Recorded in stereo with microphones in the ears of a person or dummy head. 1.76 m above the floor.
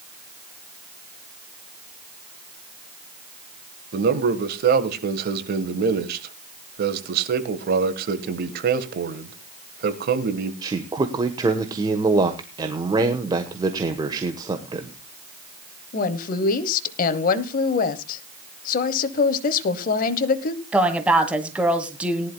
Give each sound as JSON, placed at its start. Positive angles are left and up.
{"t": 3.9, "sound": "a man speaking", "side_deg": -50, "distance_m": 1.4}
{"t": 10.6, "sound": "a man speaking", "side_deg": -20, "distance_m": 1.1}
{"t": 15.9, "sound": "a woman speaking", "side_deg": 55, "distance_m": 1.2}
{"t": 20.7, "sound": "a woman speaking", "side_deg": 0, "distance_m": 1.3}